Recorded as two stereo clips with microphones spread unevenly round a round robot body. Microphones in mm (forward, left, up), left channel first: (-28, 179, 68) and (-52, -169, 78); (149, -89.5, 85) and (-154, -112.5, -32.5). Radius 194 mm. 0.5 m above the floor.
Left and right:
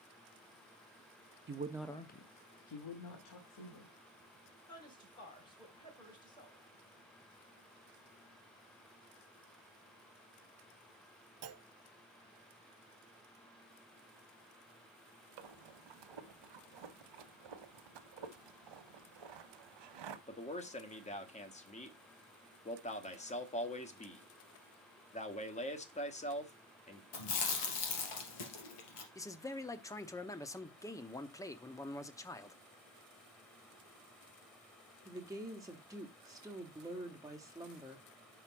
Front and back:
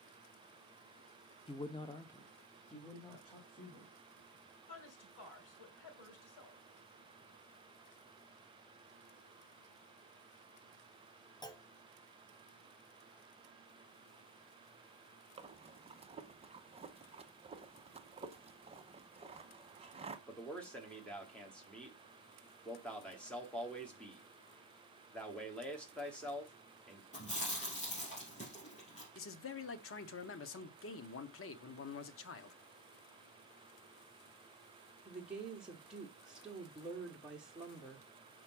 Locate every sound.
1.5 s a man speaking: 90° right, 0.8 m; by 3.9 s 105° left, 2.5 m
4.7 s a woman speaking: 10° left, 3 m
11.4 s a clunk: 90° right, 0.7 m
15.4 s breathing: 100° right, 0.8 m
20.3 s a man speaking: 130° left, 1.3 m
27.1 s chewing: 75° left, 2 m
29.1 s a man speaking: 30° left, 0.7 m
35.0 s a woman speaking: 165° right, 1.1 m